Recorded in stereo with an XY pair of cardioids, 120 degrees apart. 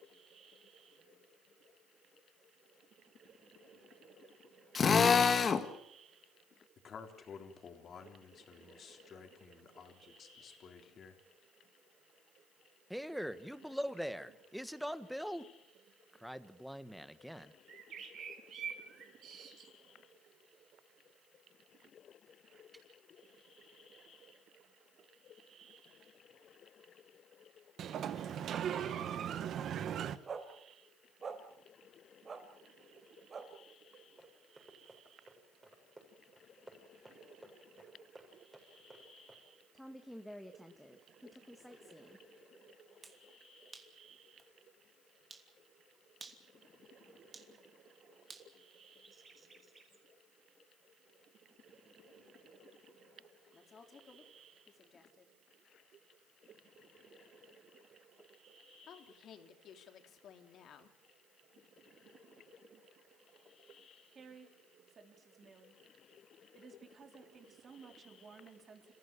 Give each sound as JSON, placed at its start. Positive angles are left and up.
{"t": 4.8, "sound": "a drill", "azimuth_deg": 35, "distance_m": 2.0}
{"t": 6.8, "sound": "a man speaking", "azimuth_deg": 45, "distance_m": 3.5}
{"t": 12.9, "sound": "a man speaking", "azimuth_deg": 0, "distance_m": 1.4}
{"t": 17.7, "sound": "a bird", "azimuth_deg": -55, "distance_m": 4.5}
{"t": 22.7, "sound": "a snare drum", "azimuth_deg": -5, "distance_m": 8.0}
{"t": 27.8, "sound": "a sliding door", "azimuth_deg": -55, "distance_m": 1.3}
{"t": 30.3, "sound": "a dog barking", "azimuth_deg": -35, "distance_m": 3.5}
{"t": 34.2, "sound": "running footsteps", "azimuth_deg": -20, "distance_m": 7.5}
{"t": 39.7, "sound": "a woman speaking", "azimuth_deg": 5, "distance_m": 1.7}
{"t": 43.0, "sound": "a finger snap", "azimuth_deg": -25, "distance_m": 3.0}
{"t": 49.0, "sound": "a bird", "azimuth_deg": -25, "distance_m": 5.0}
{"t": 53.5, "sound": "a woman speaking", "azimuth_deg": 30, "distance_m": 4.0}
{"t": 58.9, "sound": "a woman speaking", "azimuth_deg": 55, "distance_m": 3.0}
{"t": 64.2, "sound": "a woman speaking", "azimuth_deg": -35, "distance_m": 4.0}